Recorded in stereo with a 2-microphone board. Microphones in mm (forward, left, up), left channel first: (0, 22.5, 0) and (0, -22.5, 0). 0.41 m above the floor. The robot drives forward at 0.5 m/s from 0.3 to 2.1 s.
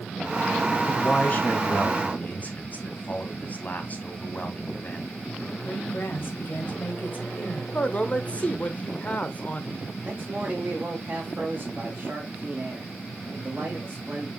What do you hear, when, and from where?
0.9 s a man speaking: 30° left (ahead or behind), 2.5 m; by 5.1 s 35° left (ahead or behind), 2 m
5.6 s a woman speaking: 50° left (ahead or behind), 1.8 m
7.7 s a man speaking: 30° left (ahead or behind), 1.0 m
10.0 s a man speaking: 35° right (ahead or behind), 3 m